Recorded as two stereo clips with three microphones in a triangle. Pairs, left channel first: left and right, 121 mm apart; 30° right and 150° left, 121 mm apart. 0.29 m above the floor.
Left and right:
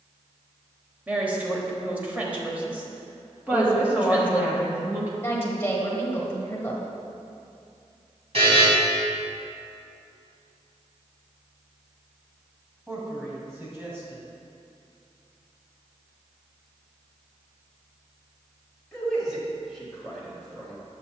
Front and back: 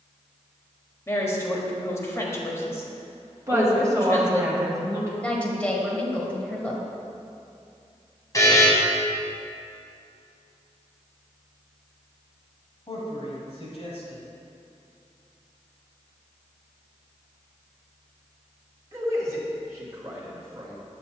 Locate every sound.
1.1 s a woman speaking: 30° right, 1.1 m
3.5 s a woman speaking: 160° right, 1.6 m
5.2 s a woman speaking: 40° left, 1.2 m
8.3 s a buzzer: 85° right, 2 m
12.9 s a man speaking: 25° right, 2 m
18.9 s a man speaking: straight behind, 1.6 m